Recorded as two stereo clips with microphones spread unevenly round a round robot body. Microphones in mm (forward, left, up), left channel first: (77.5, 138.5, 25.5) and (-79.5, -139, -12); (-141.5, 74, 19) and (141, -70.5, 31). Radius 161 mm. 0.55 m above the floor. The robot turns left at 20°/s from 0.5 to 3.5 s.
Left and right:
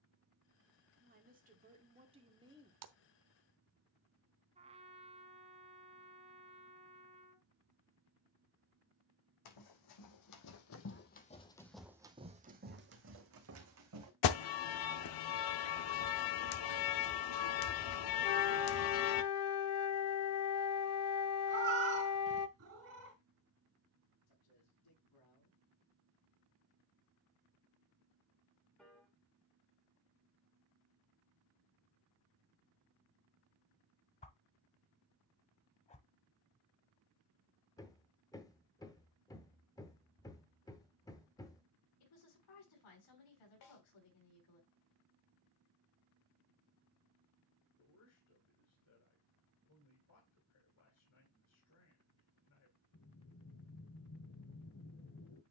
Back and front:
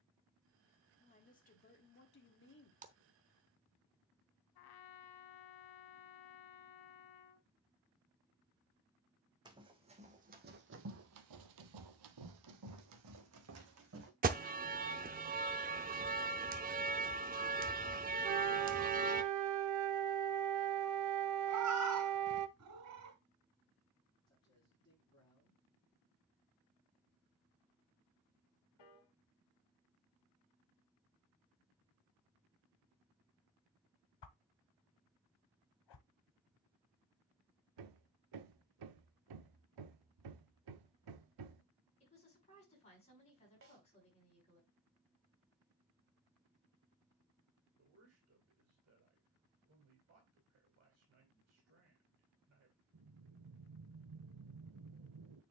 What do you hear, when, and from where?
1.0 s a woman speaking: 150° right, 1.4 m; by 2.7 s 175° left, 1.4 m
2.8 s a splash: 95° right, 0.9 m; by 3.0 s 100° right, 0.9 m
4.5 s a trumpet: 165° left, 0.8 m
9.4 s running footsteps: 50° left, 1.6 m; by 14.1 s 75° right, 2.0 m
14.2 s an alarm: 35° left, 0.8 m
18.2 s a flute: 15° left, 0.7 m
21.5 s a cat meowing: 70° right, 3.5 m
24.3 s a man speaking: 75° left, 5.5 m
28.8 s a piano: 145° left, 1.0 m
34.2 s a whoosh: 130° left, 0.9 m
37.8 s hammering: 20° right, 0.9 m
42.0 s a woman speaking: 85° left, 5 m
43.6 s a snare drum: 25° left, 3 m
47.8 s a man speaking: 30° left, 3 m
52.9 s breathing: 10° left, 0.6 m